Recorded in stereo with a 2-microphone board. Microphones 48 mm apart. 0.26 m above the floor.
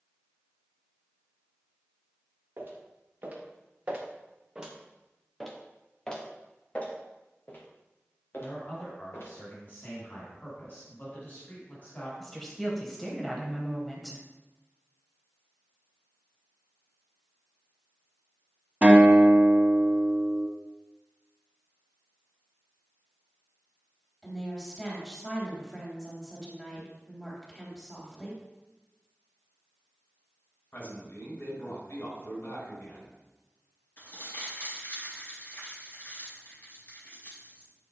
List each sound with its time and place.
2.6 s footsteps: 40° right (ahead or behind), 2 m; by 9.3 s 60° left (ahead or behind), 2.5 m
8.4 s a man speaking: 40° left (ahead or behind), 2.5 m
12.2 s a woman speaking: 5° left (ahead or behind), 1.0 m
18.8 s a guitar: 30° right (ahead or behind), 0.9 m
24.2 s a woman speaking: 5° left (ahead or behind), 1.6 m
30.7 s a man speaking: 55° left (ahead or behind), 3 m
34.0 s crumpling: 45° left (ahead or behind), 3 m